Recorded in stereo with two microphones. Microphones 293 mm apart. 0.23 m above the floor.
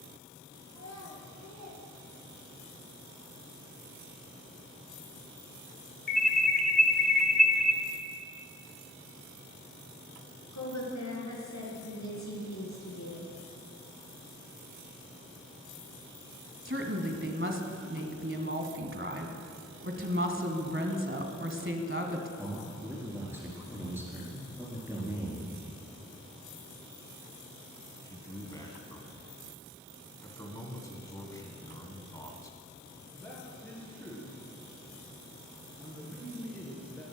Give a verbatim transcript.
Certainly they must make the Amalfi Drive, or Tommaso Lorenzo, or Saint Agatho. Orthodox recordings are public domain. She drew back from it. After a moment's absorption in her own thoughts. That is true. And the reason is that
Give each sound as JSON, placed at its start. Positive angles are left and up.
{"t": 0.7, "sound": "a child speaking", "side_deg": -65, "distance_m": 3.0}
{"t": 6.1, "sound": "an alarm", "side_deg": 30, "distance_m": 1.2}
{"t": 10.5, "sound": "a woman speaking", "side_deg": 65, "distance_m": 4.0}
{"t": 16.6, "sound": "a woman speaking", "side_deg": -45, "distance_m": 1.5}
{"t": 22.4, "sound": "a man speaking", "side_deg": -10, "distance_m": 3.5}
{"t": 28.1, "sound": "a man speaking", "side_deg": 10, "distance_m": 2.0}
{"t": 33.1, "sound": "a man speaking", "side_deg": 5, "distance_m": 3.5}